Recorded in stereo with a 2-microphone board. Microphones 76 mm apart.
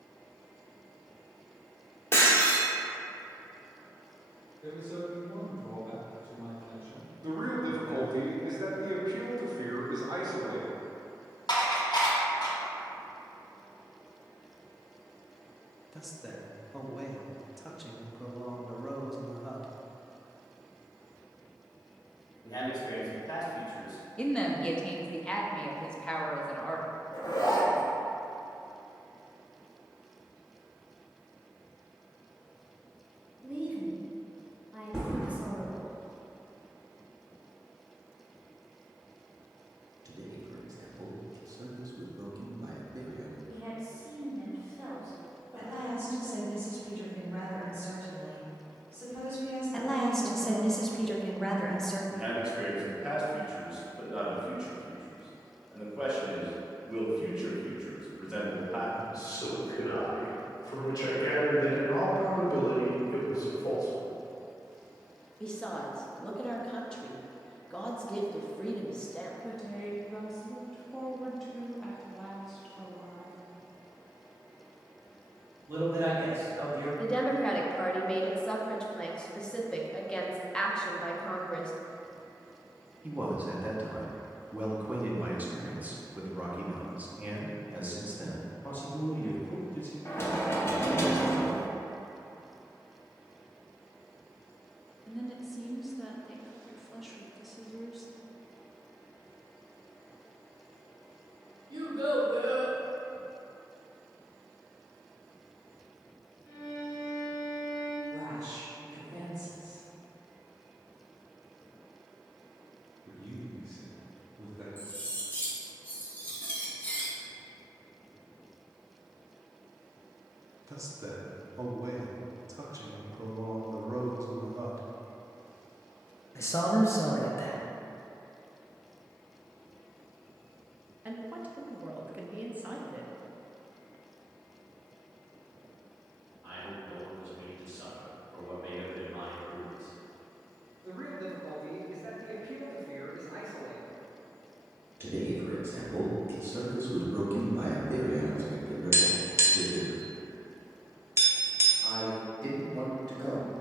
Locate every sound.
2.1 s breaking glass: 30° left (ahead or behind), 1.0 m
4.6 s a man speaking: 30° right (ahead or behind), 2.0 m
7.2 s a man speaking: 65° right (ahead or behind), 0.9 m
11.5 s dishes clattering: 65° left (ahead or behind), 0.8 m
15.9 s a man speaking: centre (ahead or behind), 0.6 m
22.4 s a man speaking: 55° left (ahead or behind), 1.2 m
24.2 s a woman speaking: 15° left (ahead or behind), 0.5 m
27.1 s a zipper: 60° left (ahead or behind), 0.8 m
33.4 s a woman speaking: 20° right (ahead or behind), 0.6 m
34.9 s a thud: 10° right (ahead or behind), 1.2 m
40.0 s a man speaking: 55° right (ahead or behind), 0.7 m
43.5 s a woman speaking: 40° right (ahead or behind), 1.9 m
45.5 s a woman speaking: 30° right (ahead or behind), 1.7 m
49.7 s a woman speaking: 5° left (ahead or behind), 0.6 m
52.1 s a man speaking: 10° right (ahead or behind), 0.9 m
59.0 s a man speaking: 50° left (ahead or behind), 1.3 m
65.4 s a woman speaking: 10° left (ahead or behind), 0.6 m
69.4 s a woman speaking: centre (ahead or behind), 0.5 m
75.7 s a man speaking: 35° right (ahead or behind), 1.1 m
77.0 s a woman speaking: 10° left (ahead or behind), 0.6 m
83.0 s a man speaking: 25° right (ahead or behind), 0.7 m
88.6 s a man speaking: 25° left (ahead or behind), 0.9 m
90.0 s knocking: 30° left (ahead or behind), 0.7 m
95.1 s a woman speaking: centre (ahead or behind), 0.7 m
101.7 s a child speaking: 75° right (ahead or behind), 1.0 m
106.5 s a violin: 25° right (ahead or behind), 1.6 m
108.1 s a woman speaking: 55° right (ahead or behind), 1.7 m
113.0 s a man speaking: 45° right (ahead or behind), 0.8 m
114.8 s cutlery clinking: 20° left (ahead or behind), 0.9 m
120.7 s a man speaking: 45° right (ahead or behind), 0.7 m
126.3 s a man speaking: 35° left (ahead or behind), 0.6 m
131.1 s a woman speaking: 20° right (ahead or behind), 0.5 m
136.4 s a man speaking: 35° right (ahead or behind), 1.7 m
140.8 s a man speaking: 55° right (ahead or behind), 1.7 m
145.0 s a man speaking: 35° right (ahead or behind), 1.2 m
148.9 s tapping: 35° right (ahead or behind), 0.6 m
151.8 s a man speaking: 65° right (ahead or behind), 1.7 m